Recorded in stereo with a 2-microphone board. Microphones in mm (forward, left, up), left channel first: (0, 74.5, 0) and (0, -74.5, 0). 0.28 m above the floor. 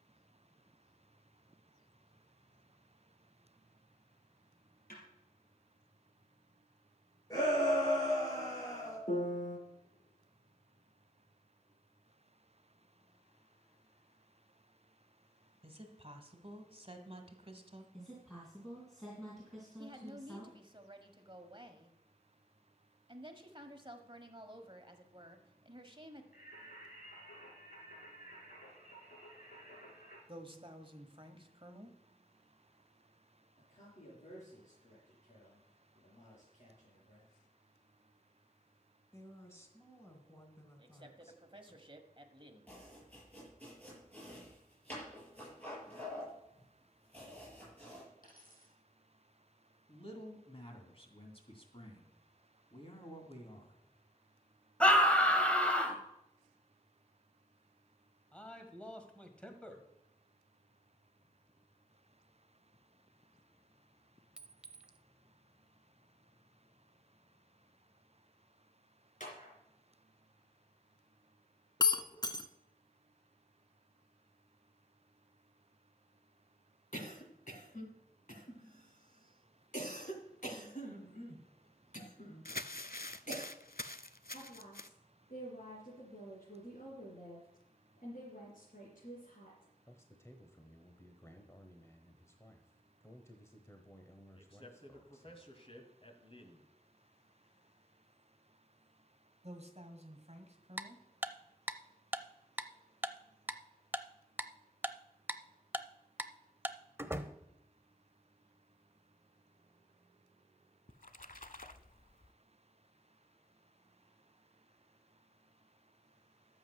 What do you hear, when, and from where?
4.9 s a snare drum: 80° left, 4 m
7.3 s a shout: 25° left (ahead or behind), 6 m
9.1 s a piano: 60° left (ahead or behind), 1.9 m
15.6 s a woman speaking: 40° right (ahead or behind), 1.6 m
17.9 s a woman speaking: centre (ahead or behind), 3 m
19.8 s a woman speaking: 35° right (ahead or behind), 1.4 m
26.3 s singing: 70° left (ahead or behind), 3.5 m
30.3 s a man speaking: 35° right (ahead or behind), 1.4 m
33.6 s a man speaking: 50° left (ahead or behind), 6.5 m
39.1 s a woman speaking: 20° left (ahead or behind), 2.5 m
40.8 s a man speaking: 35° right (ahead or behind), 1.4 m
42.7 s chopping: 10° left (ahead or behind), 7.5 m
48.2 s a dropped coin: 65° left (ahead or behind), 4 m
49.9 s a man speaking: 40° left (ahead or behind), 2.5 m
54.8 s a scream: 10° left (ahead or behind), 1.6 m
58.3 s a man speaking: 10° left (ahead or behind), 1.6 m
64.4 s a clink: 5° right (ahead or behind), 0.6 m
69.2 s a clap: 60° left (ahead or behind), 3.5 m
71.8 s breaking glass: 30° left (ahead or behind), 0.9 m
76.9 s a cough: 60° left (ahead or behind), 2.5 m
82.5 s crumpling: 80° left, 0.6 m
84.3 s a woman speaking: 60° left (ahead or behind), 4.5 m
89.9 s a man speaking: 20° left (ahead or behind), 0.9 m
94.3 s a man speaking: 40° left (ahead or behind), 2 m
99.4 s a man speaking: 50° right (ahead or behind), 1.8 m
100.8 s ticking: 10° right (ahead or behind), 0.5 m
107.0 s a door slam: 15° right (ahead or behind), 0.7 m
110.9 s a splash: 65° left (ahead or behind), 0.6 m